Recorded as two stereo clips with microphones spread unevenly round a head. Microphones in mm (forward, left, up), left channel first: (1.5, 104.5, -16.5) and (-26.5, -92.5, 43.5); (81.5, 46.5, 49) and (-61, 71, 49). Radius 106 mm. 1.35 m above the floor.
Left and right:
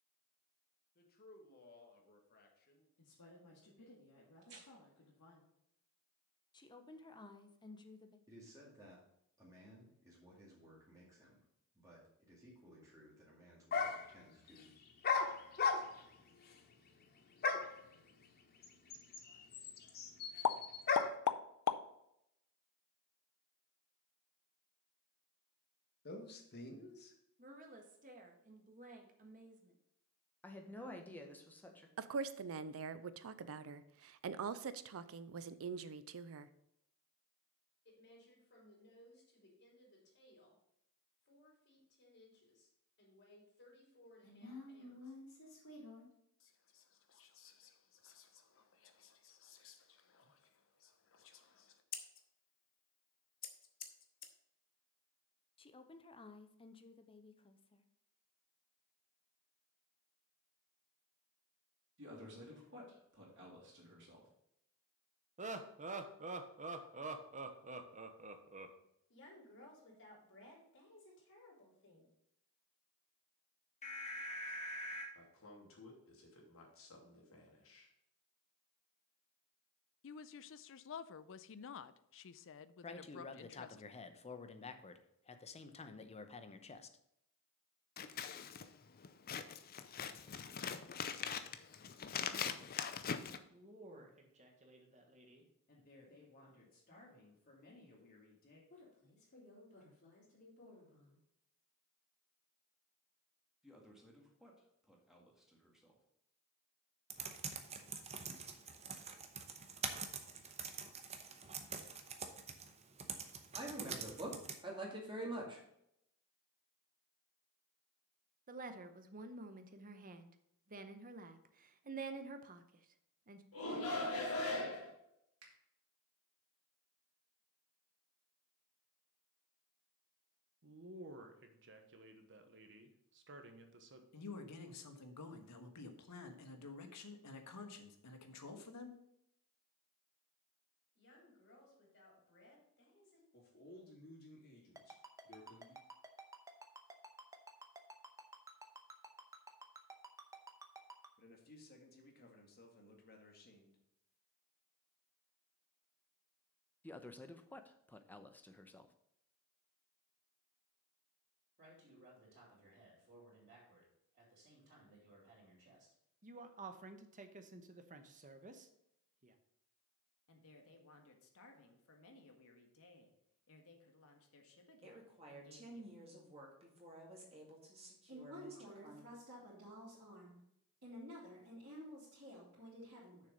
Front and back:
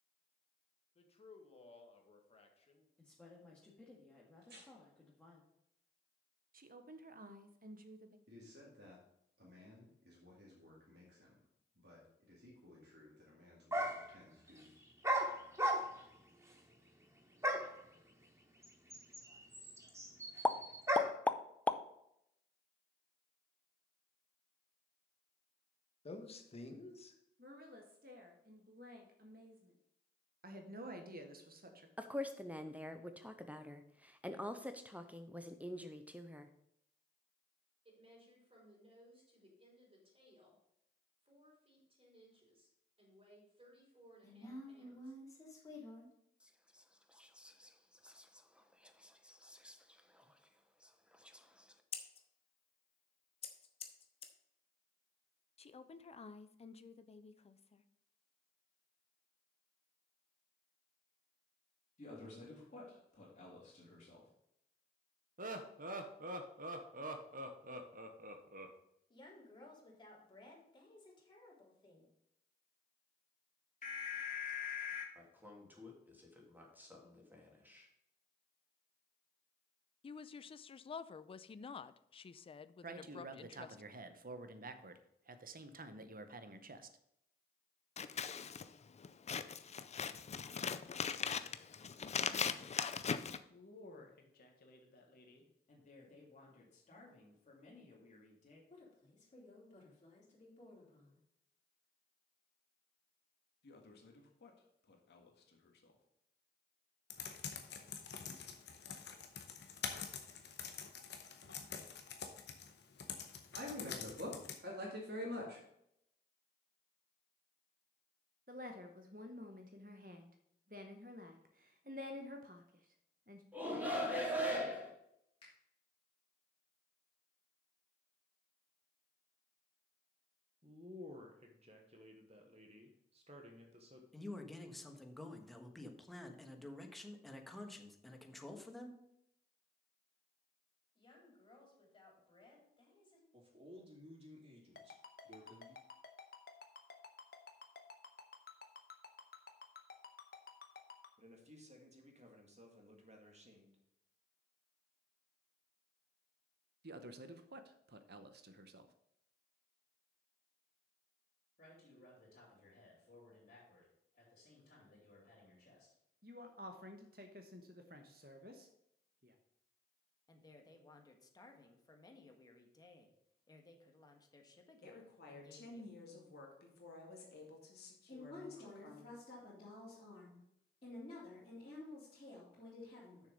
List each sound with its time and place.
0.9 s a man speaking: 40° left, 1.8 m
3.0 s a woman speaking: 75° left, 1.9 m
4.4 s tearing paper: 150° right, 3 m
6.5 s a woman speaking: 150° left, 1.0 m
8.3 s a man speaking: 170° right, 2 m
13.7 s a dog barking: 115° left, 1.0 m
20.4 s a pop: 70° left, 0.6 m
26.1 s a man speaking: 40° left, 1.5 m
27.4 s a woman speaking: 150° right, 1.6 m
30.4 s a woman speaking: 160° left, 1.4 m
32.0 s a woman speaking: 110° right, 0.6 m
37.9 s a woman speaking: 120° left, 4.5 m
44.2 s a woman speaking: 60° left, 3.5 m
46.4 s whispering: 85° left, 1.2 m
51.9 s scissors: 25° left, 0.9 m
55.6 s a woman speaking: 30° left, 0.7 m
62.0 s a man speaking: 60° right, 3 m
65.4 s laughter: 160° right, 1.1 m
69.1 s a woman speaking: 50° left, 3.5 m
73.8 s an alarm: 20° left, 1.9 m
75.2 s a man speaking: 95° left, 3 m
80.0 s a woman speaking: 45° left, 0.5 m
82.8 s a man speaking: 145° left, 0.7 m
88.0 s scissors: 35° left, 0.6 m
93.5 s a man speaking: 35° right, 1.7 m
95.7 s a woman speaking: 30° left, 2 m
98.7 s a woman speaking: 35° left, 3.5 m
103.6 s a man speaking: 15° right, 1.7 m
107.1 s typing on a keyboard: 45° right, 0.7 m
113.5 s a man speaking: 165° right, 2.5 m
118.5 s a woman speaking: 140° right, 0.7 m
123.5 s a shout: 90° left, 3.5 m
125.4 s a finger snap: 70° right, 2.5 m
130.6 s a man speaking: 135° right, 1.2 m
134.1 s a man speaking: 80° left, 1.4 m
140.9 s a woman speaking: 45° left, 4.5 m
143.3 s a man speaking: 120° left, 4 m
144.8 s a ringtone: 40° right, 0.6 m
151.2 s a man speaking: 125° left, 1.9 m
156.8 s a man speaking: 170° left, 0.7 m
161.6 s a man speaking: 45° right, 3.5 m
166.2 s a man speaking: 150° right, 1.0 m
170.3 s a woman speaking: 55° left, 1.6 m
174.8 s a woman speaking: 35° right, 2 m
178.1 s a woman speaking: 65° right, 2.5 m